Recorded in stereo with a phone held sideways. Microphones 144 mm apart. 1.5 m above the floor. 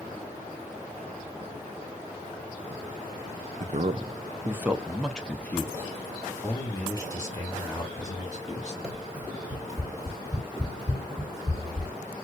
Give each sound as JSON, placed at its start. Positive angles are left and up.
{"t": 3.6, "sound": "a man speaking", "side_deg": -55, "distance_m": 0.5}
{"t": 8.8, "sound": "running footsteps", "side_deg": -5, "distance_m": 1.7}